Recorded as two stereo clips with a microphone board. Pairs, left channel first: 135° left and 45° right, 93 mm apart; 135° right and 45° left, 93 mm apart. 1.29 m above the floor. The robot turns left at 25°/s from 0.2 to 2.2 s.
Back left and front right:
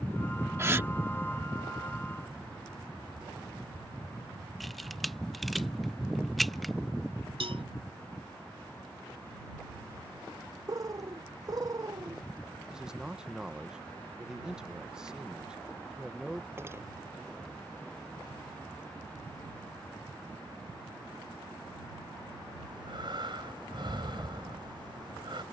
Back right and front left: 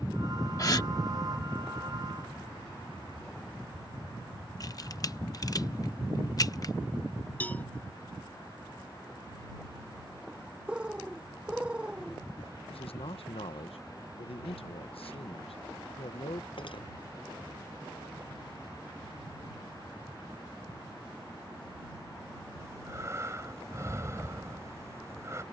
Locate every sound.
0.6 s a gasp: 100° right; by 0.9 s 105° right
4.6 s a camera shutter: 135° right
7.4 s a cowbell: 60° right
10.7 s a bird: 30° right
12.7 s a man speaking: 130° right
16.6 s cutlery clinking: 110° right
22.6 s breathing: 15° right